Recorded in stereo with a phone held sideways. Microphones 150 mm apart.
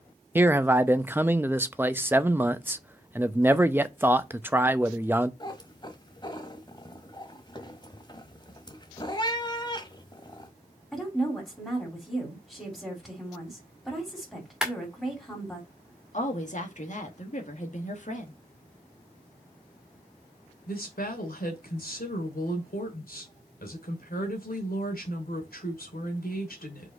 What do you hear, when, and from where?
0.3 s a man speaking: 15° right (ahead or behind), 0.6 m
5.4 s a cat meowing: 30° left (ahead or behind), 1.2 m
10.9 s a woman speaking: 5° left (ahead or behind), 2.5 m
14.6 s a clap: 5° right (ahead or behind), 1.9 m
16.1 s a woman speaking: 55° left (ahead or behind), 1.4 m
20.7 s a woman speaking: 75° left (ahead or behind), 2.5 m